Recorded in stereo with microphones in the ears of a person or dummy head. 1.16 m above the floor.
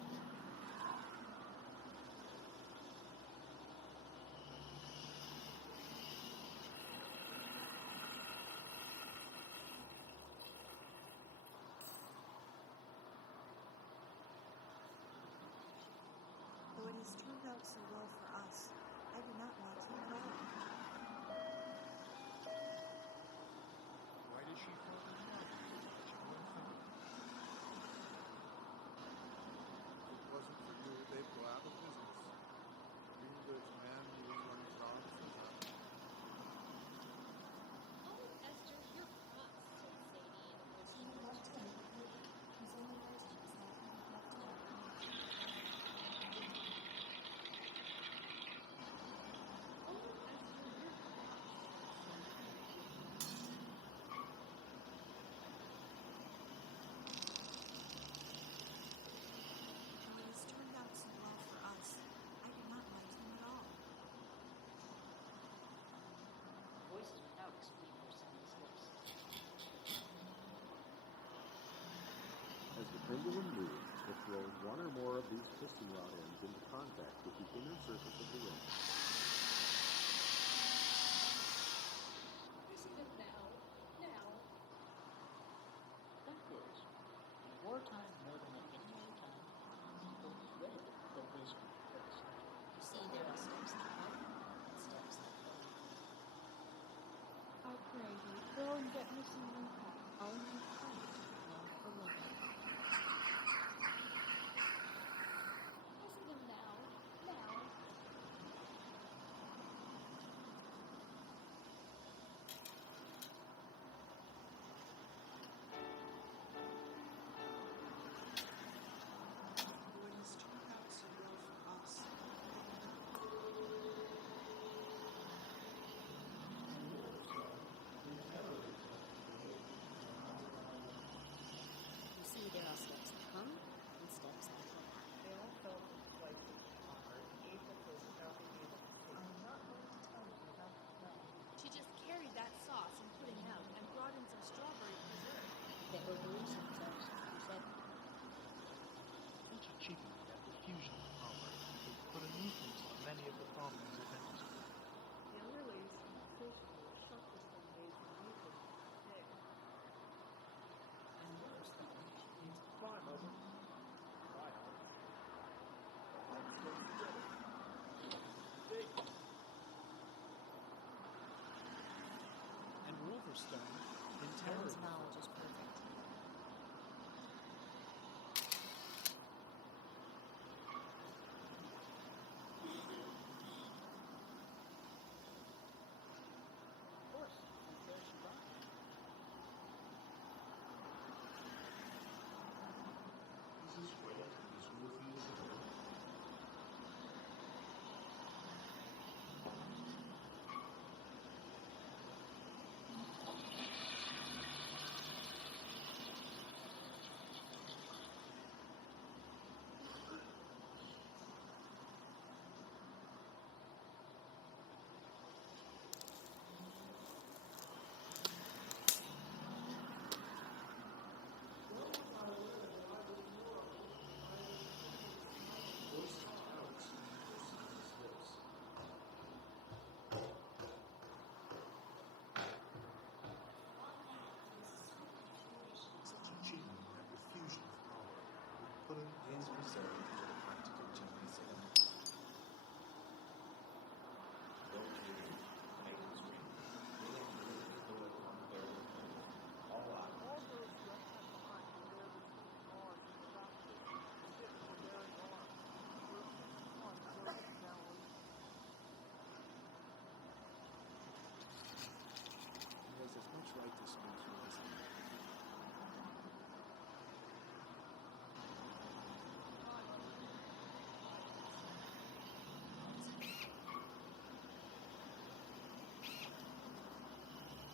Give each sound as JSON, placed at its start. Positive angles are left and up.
{"t": 0.8, "sound": "a whoosh", "side_deg": -35, "distance_m": 1.3}
{"t": 6.7, "sound": "crumpling", "side_deg": 10, "distance_m": 3.5}
{"t": 11.8, "sound": "a dropped coin", "side_deg": -15, "distance_m": 3.5}
{"t": 16.8, "sound": "a woman speaking", "side_deg": -15, "distance_m": 1.9}
{"t": 20.9, "sound": "a chime", "side_deg": -15, "distance_m": 5.0}
{"t": 24.2, "sound": "a man speaking", "side_deg": 50, "distance_m": 0.9}
{"t": 30.0, "sound": "a man speaking", "side_deg": -55, "distance_m": 0.9}
{"t": 35.6, "sound": "crushing", "side_deg": 5, "distance_m": 1.0}
{"t": 38.0, "sound": "a woman speaking", "side_deg": -30, "distance_m": 1.8}
{"t": 40.9, "sound": "a woman speaking", "side_deg": -15, "distance_m": 7.0}
{"t": 45.0, "sound": "typing on a keyboard", "side_deg": -40, "distance_m": 5.0}
{"t": 49.8, "sound": "a woman speaking", "side_deg": -50, "distance_m": 2.5}
{"t": 53.2, "sound": "dishes clattering", "side_deg": -60, "distance_m": 0.8}
{"t": 57.1, "sound": "frying", "side_deg": -40, "distance_m": 3.0}
{"t": 60.1, "sound": "a woman speaking", "side_deg": -80, "distance_m": 2.0}
{"t": 66.8, "sound": "a man speaking", "side_deg": -5, "distance_m": 4.0}
{"t": 69.0, "sound": "a zipper", "side_deg": -25, "distance_m": 3.0}
{"t": 72.7, "sound": "a man speaking", "side_deg": 15, "distance_m": 0.7}
{"t": 78.7, "sound": "a drill", "side_deg": 60, "distance_m": 0.8}
{"t": 82.7, "sound": "a woman speaking", "side_deg": 60, "distance_m": 3.5}
{"t": 86.3, "sound": "a man speaking", "side_deg": 25, "distance_m": 2.0}
{"t": 92.7, "sound": "a woman speaking", "side_deg": 65, "distance_m": 5.0}
{"t": 97.6, "sound": "a woman speaking", "side_deg": -5, "distance_m": 1.5}
{"t": 100.2, "sound": "a woman speaking", "side_deg": 0, "distance_m": 1.5}
{"t": 101.7, "sound": "a bird", "side_deg": -25, "distance_m": 0.7}
{"t": 106.0, "sound": "a woman speaking", "side_deg": 25, "distance_m": 1.5}
{"t": 112.5, "sound": "a camera shutter", "side_deg": 80, "distance_m": 7.5}
{"t": 115.7, "sound": "a piano", "side_deg": 45, "distance_m": 1.2}
{"t": 118.4, "sound": "breathing", "side_deg": 10, "distance_m": 5.0}
{"t": 119.9, "sound": "a woman speaking", "side_deg": -55, "distance_m": 3.0}
{"t": 123.2, "sound": "a clink", "side_deg": 65, "distance_m": 0.9}
{"t": 126.7, "sound": "a man speaking", "side_deg": -55, "distance_m": 10.0}
{"t": 132.2, "sound": "a woman speaking", "side_deg": 65, "distance_m": 1.0}
{"t": 135.2, "sound": "a woman speaking", "side_deg": -10, "distance_m": 5.0}
{"t": 139.1, "sound": "a woman speaking", "side_deg": 20, "distance_m": 6.0}
{"t": 141.6, "sound": "a woman speaking", "side_deg": 40, "distance_m": 1.0}
{"t": 145.9, "sound": "a woman speaking", "side_deg": 30, "distance_m": 2.5}
{"t": 149.4, "sound": "a man speaking", "side_deg": 5, "distance_m": 1.3}
{"t": 155.3, "sound": "a woman speaking", "side_deg": 15, "distance_m": 2.0}
{"t": 161.2, "sound": "a man speaking", "side_deg": 80, "distance_m": 7.0}
{"t": 162.7, "sound": "a man speaking", "side_deg": -5, "distance_m": 1.6}
{"t": 168.0, "sound": "a drawer", "side_deg": -30, "distance_m": 0.5}
{"t": 172.8, "sound": "a man speaking", "side_deg": 45, "distance_m": 0.6}
{"t": 174.4, "sound": "a woman speaking", "side_deg": 55, "distance_m": 1.1}
{"t": 178.3, "sound": "a camera shutter", "side_deg": 75, "distance_m": 1.4}
{"t": 182.6, "sound": "a cough", "side_deg": -40, "distance_m": 9.0}
{"t": 186.9, "sound": "a man speaking", "side_deg": 30, "distance_m": 2.0}
{"t": 193.6, "sound": "a man speaking", "side_deg": 50, "distance_m": 8.5}
{"t": 199.4, "sound": "a thud", "side_deg": 50, "distance_m": 7.0}
{"t": 202.9, "sound": "a toilet flushing", "side_deg": 10, "distance_m": 4.0}
{"t": 209.8, "sound": "a cough", "side_deg": -20, "distance_m": 5.5}
{"t": 215.9, "sound": "a pop", "side_deg": 65, "distance_m": 1.6}
{"t": 218.2, "sound": "hammering", "side_deg": -20, "distance_m": 1.0}
{"t": 221.7, "sound": "a woman speaking", "side_deg": -60, "distance_m": 5.5}
{"t": 225.8, "sound": "a man speaking", "side_deg": -55, "distance_m": 3.0}
{"t": 228.8, "sound": "running footsteps", "side_deg": -80, "distance_m": 10.0}
{"t": 233.5, "sound": "a woman speaking", "side_deg": -35, "distance_m": 10.0}
{"t": 236.1, "sound": "a man speaking", "side_deg": 20, "distance_m": 4.0}
{"t": 239.2, "sound": "a man speaking", "side_deg": 65, "distance_m": 4.5}
{"t": 241.8, "sound": "breaking glass", "side_deg": 45, "distance_m": 1.3}
{"t": 244.6, "sound": "a man speaking", "side_deg": -30, "distance_m": 6.0}
{"t": 250.2, "sound": "a woman speaking", "side_deg": 10, "distance_m": 1.1}
{"t": 257.0, "sound": "a sneeze", "side_deg": -15, "distance_m": 3.0}
{"t": 261.4, "sound": "a crack", "side_deg": 60, "distance_m": 9.0}
{"t": 262.8, "sound": "a man speaking", "side_deg": -50, "distance_m": 0.9}
{"t": 269.6, "sound": "a man speaking", "side_deg": 75, "distance_m": 2.5}
{"t": 273.2, "sound": "a drill", "side_deg": 45, "distance_m": 2.0}